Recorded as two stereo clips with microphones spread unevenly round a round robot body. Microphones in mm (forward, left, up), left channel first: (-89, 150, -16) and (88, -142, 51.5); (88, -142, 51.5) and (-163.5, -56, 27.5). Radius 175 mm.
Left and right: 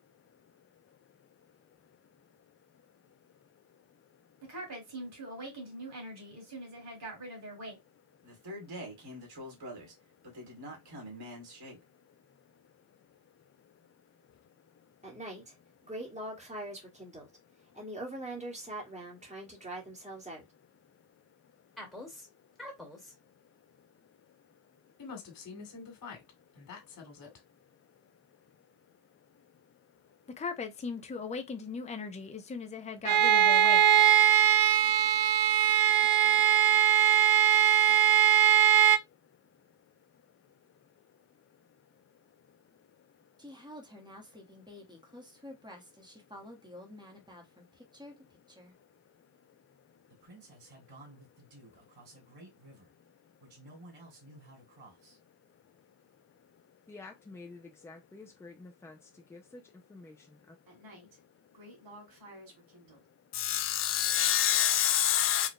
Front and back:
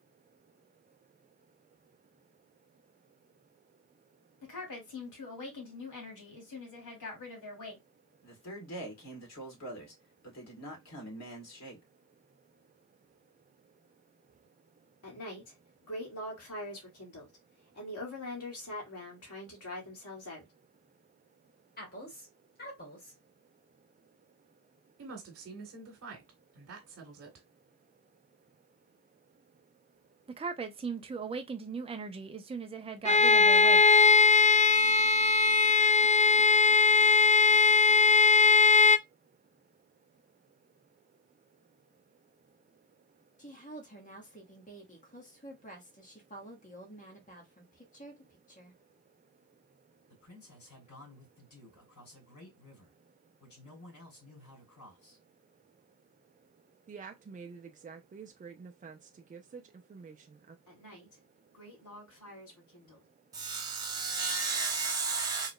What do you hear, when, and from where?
4.4 s a woman speaking: 10° right, 2.5 m
8.2 s a man speaking: 35° right, 2.5 m
15.0 s a woman speaking: 15° left, 1.8 m
21.8 s a woman speaking: 40° left, 2 m
25.0 s a woman speaking: 140° left, 2 m
30.3 s a woman speaking: 130° left, 0.6 m
33.0 s a violin: 90° right, 0.5 m
43.4 s a woman speaking: 30° left, 1.1 m
50.1 s a man speaking: 30° right, 3 m
56.9 s a woman speaking: straight behind, 0.6 m
60.7 s a woman speaking: 25° right, 3 m
63.3 s sawing: 95° left, 0.5 m